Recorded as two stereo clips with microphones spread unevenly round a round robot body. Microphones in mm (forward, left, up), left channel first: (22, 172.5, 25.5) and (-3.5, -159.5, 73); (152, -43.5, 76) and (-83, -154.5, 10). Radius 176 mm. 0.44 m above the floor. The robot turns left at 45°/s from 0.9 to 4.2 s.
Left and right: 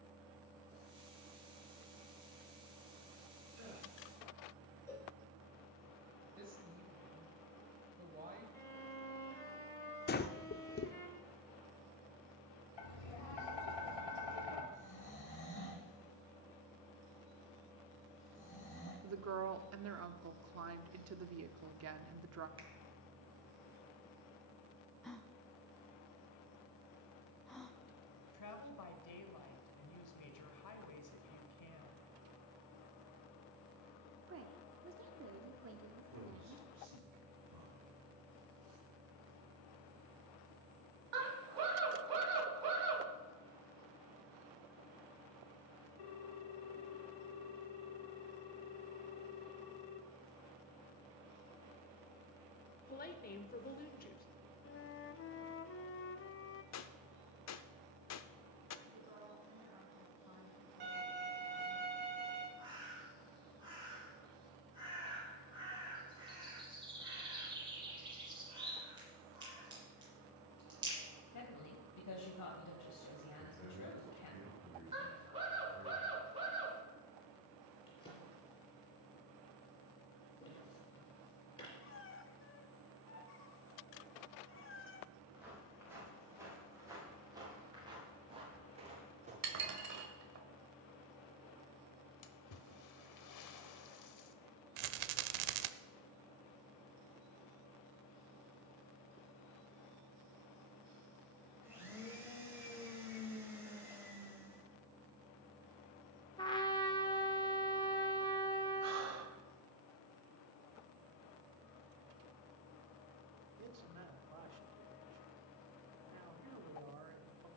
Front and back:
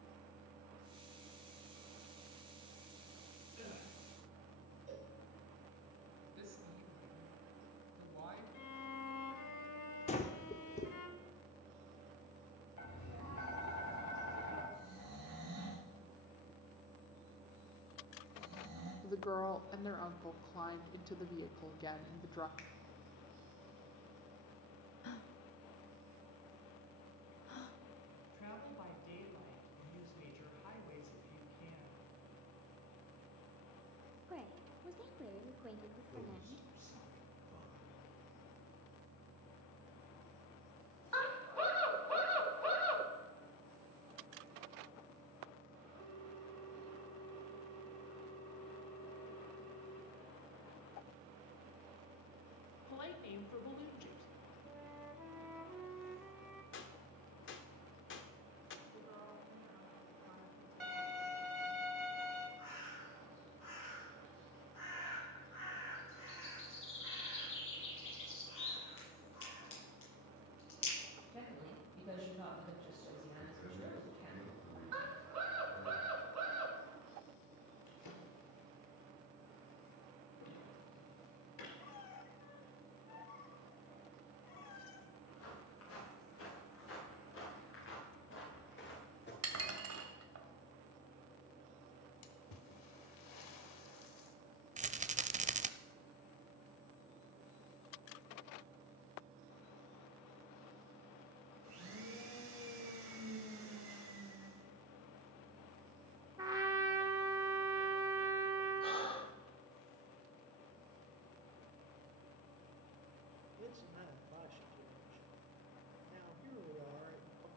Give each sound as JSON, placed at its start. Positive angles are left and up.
{"t": 3.6, "sound": "a gasp", "azimuth_deg": -90, "distance_m": 3.5}
{"t": 4.9, "sound": "a cowbell", "azimuth_deg": 160, "distance_m": 2.0}
{"t": 6.4, "sound": "a woman speaking", "azimuth_deg": -165, "distance_m": 2.0}
{"t": 8.5, "sound": "a violin", "azimuth_deg": 10, "distance_m": 1.7}
{"t": 10.1, "sound": "breathing", "azimuth_deg": 95, "distance_m": 0.7}
{"t": 12.8, "sound": "tapping", "azimuth_deg": 75, "distance_m": 2.0}
{"t": 14.7, "sound": "snoring", "azimuth_deg": 155, "distance_m": 4.5}
{"t": 19.0, "sound": "a woman speaking", "azimuth_deg": -60, "distance_m": 0.9}
{"t": 22.6, "sound": "a finger snap", "azimuth_deg": -15, "distance_m": 2.0}
{"t": 25.0, "sound": "a gasp", "azimuth_deg": -5, "distance_m": 0.6}
{"t": 28.3, "sound": "a woman speaking", "azimuth_deg": 65, "distance_m": 1.9}
{"t": 34.3, "sound": "a woman speaking", "azimuth_deg": -105, "distance_m": 1.1}
{"t": 36.1, "sound": "a man speaking", "azimuth_deg": -65, "distance_m": 2.0}
{"t": 41.1, "sound": "a scream", "azimuth_deg": -65, "distance_m": 3.5}
{"t": 46.0, "sound": "a ringtone", "azimuth_deg": 115, "distance_m": 0.9}
{"t": 52.9, "sound": "a woman speaking", "azimuth_deg": 35, "distance_m": 1.3}
{"t": 54.6, "sound": "a flute", "azimuth_deg": 130, "distance_m": 0.6}
{"t": 56.7, "sound": "a gunshot", "azimuth_deg": 80, "distance_m": 0.8}
{"t": 58.9, "sound": "a woman speaking", "azimuth_deg": -170, "distance_m": 3.5}
{"t": 60.8, "sound": "a violin", "azimuth_deg": -65, "distance_m": 3.5}
{"t": 62.6, "sound": "a bird", "azimuth_deg": -15, "distance_m": 6.0}
{"t": 69.0, "sound": "a crack", "azimuth_deg": -15, "distance_m": 7.0}
{"t": 71.3, "sound": "a woman speaking", "azimuth_deg": 120, "distance_m": 2.0}
{"t": 73.3, "sound": "a man speaking", "azimuth_deg": 0, "distance_m": 7.5}
{"t": 74.9, "sound": "a scream", "azimuth_deg": -170, "distance_m": 5.5}
{"t": 77.9, "sound": "a drawer", "azimuth_deg": 10, "distance_m": 5.0}
{"t": 81.8, "sound": "a squeak", "azimuth_deg": 30, "distance_m": 0.9}
{"t": 85.2, "sound": "footsteps", "azimuth_deg": -10, "distance_m": 7.0}
{"t": 89.4, "sound": "dishes clattering", "azimuth_deg": -140, "distance_m": 1.8}
{"t": 92.2, "sound": "a splash", "azimuth_deg": 50, "distance_m": 1.0}
{"t": 94.8, "sound": "a rattle", "azimuth_deg": -90, "distance_m": 0.7}
{"t": 101.6, "sound": "a blender", "azimuth_deg": 180, "distance_m": 2.5}
{"t": 106.4, "sound": "a trumpet", "azimuth_deg": 150, "distance_m": 1.0}
{"t": 108.8, "sound": "breathing", "azimuth_deg": -55, "distance_m": 1.2}
{"t": 113.6, "sound": "a man speaking", "azimuth_deg": -115, "distance_m": 1.3}